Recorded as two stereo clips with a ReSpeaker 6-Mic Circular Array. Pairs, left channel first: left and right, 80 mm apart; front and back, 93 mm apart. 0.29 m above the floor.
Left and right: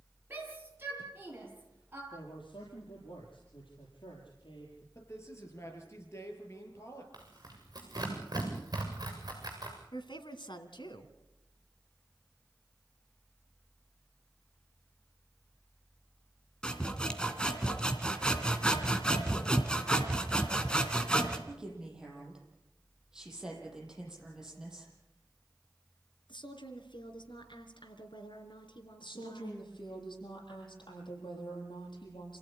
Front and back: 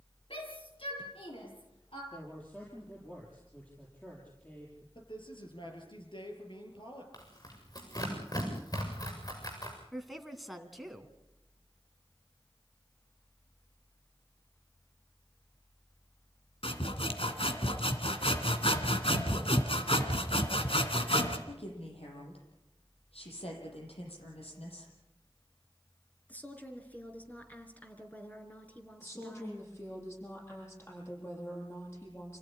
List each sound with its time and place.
0.3 s a shout: 25° right, 8.5 m
2.1 s a man speaking: 75° left, 6.5 m
5.0 s a man speaking: 35° left, 6.5 m
7.1 s tearing paper: 50° right, 7 m
9.9 s a woman speaking: 90° left, 2.5 m
16.6 s sawing: 10° left, 2.5 m
21.5 s a woman speaking: 10° right, 8 m
26.3 s a woman speaking: 75° left, 4 m
29.0 s a woman speaking: 65° left, 9.5 m